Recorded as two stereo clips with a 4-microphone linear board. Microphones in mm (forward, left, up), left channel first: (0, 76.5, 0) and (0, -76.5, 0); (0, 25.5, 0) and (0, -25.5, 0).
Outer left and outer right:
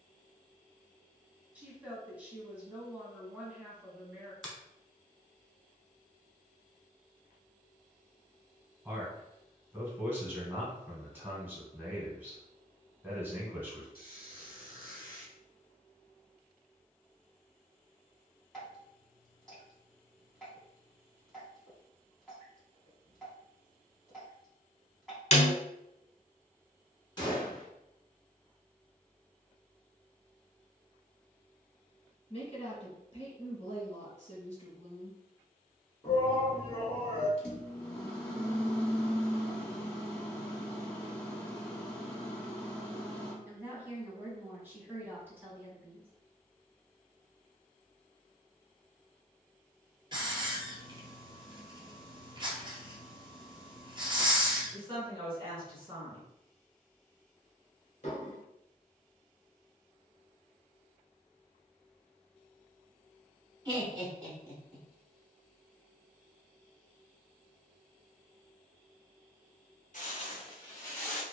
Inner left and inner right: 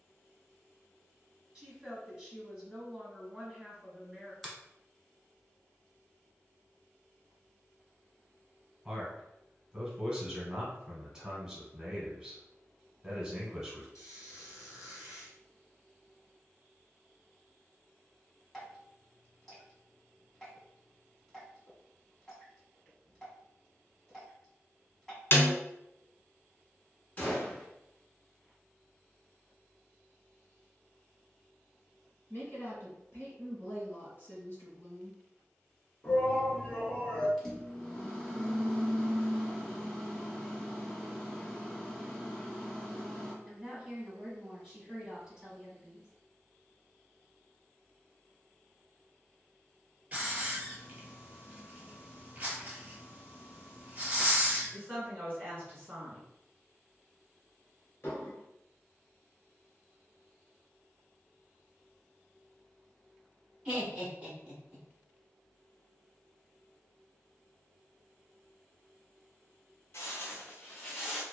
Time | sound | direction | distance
1.6 | a woman speaking | 10° right (ahead or behind) | 1.0 m
4.4 | a finger snap | centre (ahead or behind) | 1.2 m
8.8 | a man speaking | 15° right (ahead or behind) | 1.2 m
13.9 | a squeak | 70° left (ahead or behind) | 1.6 m
18.5 | dripping | 5° left (ahead or behind) | 1.8 m
25.3 | a snare drum | 45° left (ahead or behind) | 0.5 m
27.2 | a gunshot | 30° left (ahead or behind) | 1.0 m
32.3 | a woman speaking | 45° left (ahead or behind) | 1.4 m
36.0 | a shout | 30° left (ahead or behind) | 1.4 m
37.4 | a microwave | 5° left (ahead or behind) | 0.9 m
43.4 | a woman speaking | 15° right (ahead or behind) | 1.0 m
50.1 | a hiss | 30° right (ahead or behind) | 0.9 m
54.7 | a woman speaking | 35° right (ahead or behind) | 1.7 m
58.0 | dishes clattering | 45° left (ahead or behind) | 1.6 m
63.6 | laughter | 25° right (ahead or behind) | 1.6 m
69.9 | footsteps | 50° left (ahead or behind) | 1.3 m